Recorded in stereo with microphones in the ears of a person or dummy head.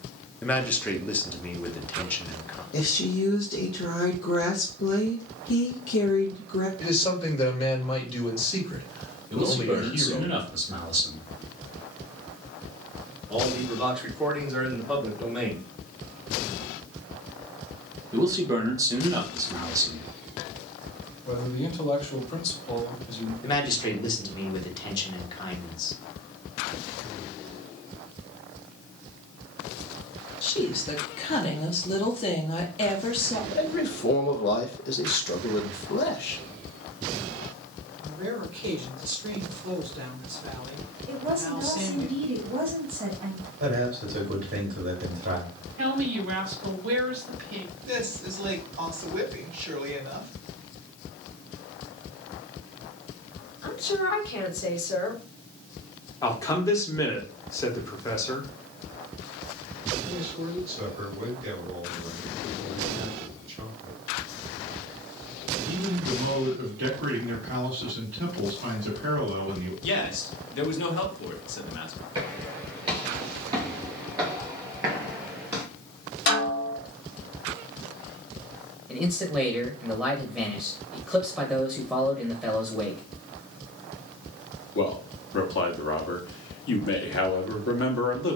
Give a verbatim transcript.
The magistrate listened to me with attention and calm. If she used a dried grass blade, he carried grass. It is something that a man might do in secret. You will see burn soon enough, Miss Mallison. All Beaver Box recordings are in the public domain. You will see Bernard soon enough, Miss Mallison. Whether the intellectual principle is... The magistrate listened to me with attention and kindness. She's the cunningest little thing I ever saw. Every form of life is a struggle in flesh. On rare occasions, a stream flows down this valley. It wasn't us, indeed. It wasn't, said Emma. Perhaps it's a good thing to let them try. Tell me, you rascal, where is the pig? This is Lake Ossawippi, surely enough. I'm sure I can't say, sir. I'll come this minute, said the professor. I swear that supper went down all the way. Even the mode of decorating their palaces and temples finds a parallel in the... Yes, there was no help for it, said the master. An instant later, and the light had vanished, eclipsed by those who followed in the fellow's wake. Well, replied the robber, you may, however, remember a little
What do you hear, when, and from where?
0.4 s a man speaking: 5° left (ahead or behind), 0.6 m
2.7 s a woman speaking: 60° left (ahead or behind), 0.8 m
6.8 s a man speaking: 35° left (ahead or behind), 1.6 m
9.3 s a man speaking: 45° right (ahead or behind), 2 m
13.3 s a man speaking: 5° right (ahead or behind), 1.1 m
18.1 s a man speaking: 20° right (ahead or behind), 0.9 m
21.2 s a man speaking: 35° left (ahead or behind), 1.8 m
23.4 s a man speaking: 25° left (ahead or behind), 1.2 m
30.4 s a woman speaking: 25° left (ahead or behind), 0.6 m
33.5 s a man speaking: 60° left (ahead or behind), 0.8 m
38.0 s a man speaking: 70° right (ahead or behind), 1.8 m
41.1 s a woman speaking: 35° right (ahead or behind), 0.8 m
43.6 s a man speaking: 80° right, 1.9 m
45.8 s a woman speaking: 85° right, 1.8 m
47.9 s a woman speaking: 75° right (ahead or behind), 1.7 m
53.6 s a woman speaking: 60° left (ahead or behind), 1.1 m
56.2 s a man speaking: 15° left (ahead or behind), 0.8 m
60.0 s a man speaking: 30° right (ahead or behind), 2 m
65.7 s a man speaking: 70° right (ahead or behind), 1.8 m
69.8 s a man speaking: 70° left (ahead or behind), 1.1 m
72.2 s footsteps: 20° right (ahead or behind), 1.4 m; by 75.6 s 15° right (ahead or behind), 1.8 m
76.3 s a snare drum: 55° left (ahead or behind), 1.3 m
78.9 s a man speaking: centre (ahead or behind), 0.7 m
84.8 s a man speaking: 60° left (ahead or behind), 0.9 m